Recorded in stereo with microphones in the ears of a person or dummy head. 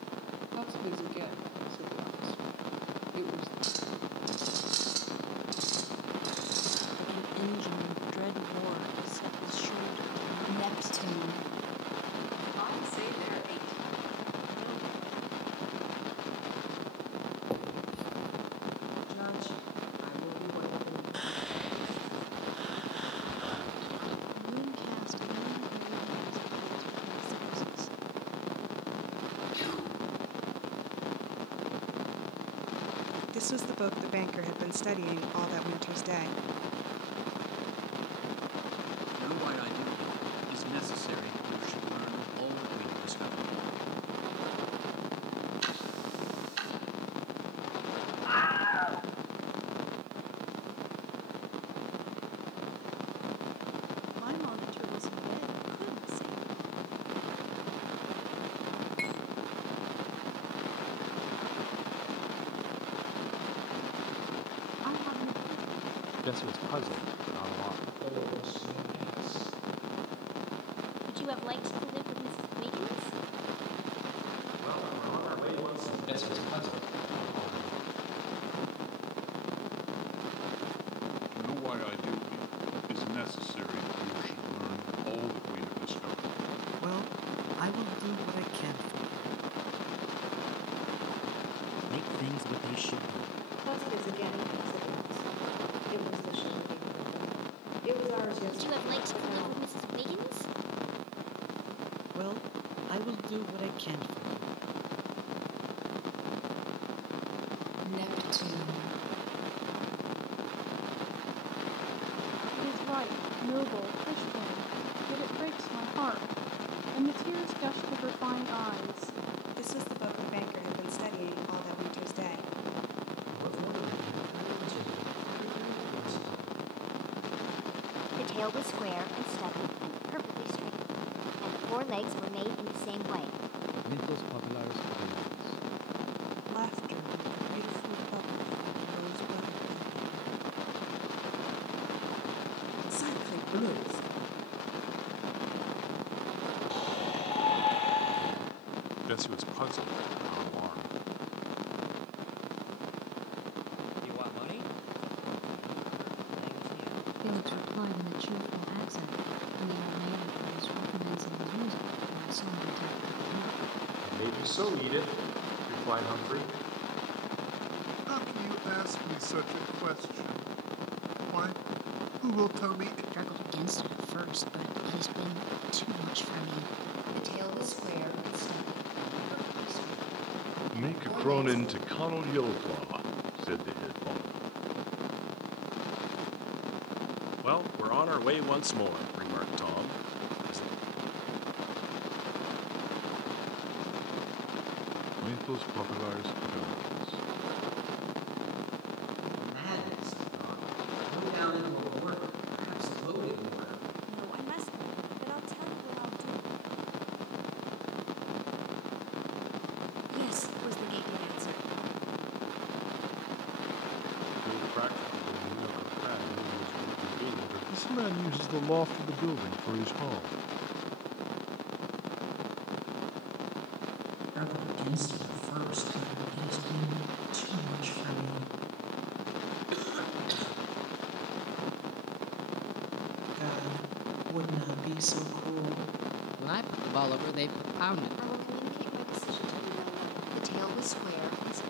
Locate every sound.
0.6 s a woman speaking: 30° right (ahead or behind), 3 m
3.6 s a clink: 80° right, 3 m
7.0 s a woman speaking: 65° left (ahead or behind), 0.9 m
10.5 s a woman speaking: 40° left (ahead or behind), 2 m
12.6 s a woman speaking: 50° left (ahead or behind), 5 m
17.5 s a finger snap: centre (ahead or behind), 1.8 m
19.1 s a woman speaking: 85° left, 3 m
21.1 s whispering: 5° right (ahead or behind), 0.8 m
24.4 s a woman speaking: 75° right (ahead or behind), 1.3 m
29.5 s whispering: 20° left (ahead or behind), 4 m
33.3 s a woman speaking: 55° right (ahead or behind), 0.7 m
39.1 s a man speaking: 90° right, 2.5 m
45.6 s ticking: 80° right, 4 m
48.2 s a scream: 15° left (ahead or behind), 2 m
54.2 s a woman speaking: 55° right (ahead or behind), 1.2 m
59.0 s cutlery clinking: 5° left (ahead or behind), 1.0 m
64.8 s a woman speaking: 75° right (ahead or behind), 1.4 m
66.2 s a man speaking: 20° left (ahead or behind), 0.7 m
67.8 s a man speaking: 35° right (ahead or behind), 6 m
71.1 s a woman speaking: 5° right (ahead or behind), 1.8 m
74.6 s a man speaking: 85° right, 4.5 m
76.1 s a man speaking: 35° left (ahead or behind), 10 m
81.3 s a man speaking: 5° left (ahead or behind), 2 m
86.8 s a man speaking: 60° right (ahead or behind), 0.7 m
91.9 s a man speaking: 40° left (ahead or behind), 0.7 m
93.7 s a woman speaking: 40° left (ahead or behind), 5.5 m
98.5 s a woman speaking: 65° right (ahead or behind), 1.2 m
102.1 s a man speaking: 35° right (ahead or behind), 0.8 m
107.8 s a woman speaking: 50° right (ahead or behind), 5 m
112.6 s a woman speaking: 15° right (ahead or behind), 0.6 m
119.6 s a woman speaking: 50° left (ahead or behind), 3 m
123.3 s a man speaking: 70° right (ahead or behind), 8 m
128.2 s a woman speaking: 5° left (ahead or behind), 1.7 m
133.8 s a man speaking: 55° left (ahead or behind), 0.7 m
136.5 s a woman speaking: 50° right (ahead or behind), 1.1 m
142.9 s a woman speaking: 55° left (ahead or behind), 3 m
146.7 s a shout: 35° left (ahead or behind), 4.5 m
149.1 s a man speaking: 75° left (ahead or behind), 0.6 m
154.0 s a man speaking: 45° left (ahead or behind), 1.5 m
157.2 s a woman speaking: 60° right (ahead or behind), 1.4 m
164.0 s a man speaking: 20° right (ahead or behind), 4 m
168.1 s a man speaking: 60° right (ahead or behind), 1.4 m
173.1 s a woman speaking: 70° right (ahead or behind), 0.6 m
177.1 s a woman speaking: 50° right (ahead or behind), 7 m
180.7 s a man speaking: 5° right (ahead or behind), 1.3 m
187.4 s a man speaking: 70° left (ahead or behind), 0.6 m
195.2 s a man speaking: 5° right (ahead or behind), 0.5 m
199.2 s a man speaking: 85° right, 7 m
204.1 s a woman speaking: 40° right (ahead or behind), 1.6 m
210.1 s a woman speaking: 85° right, 3 m
214.4 s a man speaking: 30° right (ahead or behind), 2.5 m
217.7 s a man speaking: 10° left (ahead or behind), 0.6 m
224.3 s a woman speaking: 55° right (ahead or behind), 10 m
229.7 s a cough: 80° right, 5.5 m
233.4 s a woman speaking: 45° right (ahead or behind), 3 m
236.4 s a man speaking: 55° left (ahead or behind), 0.7 m
238.2 s a woman speaking: 65° left (ahead or behind), 4 m
240.3 s a woman speaking: 80° left, 1.6 m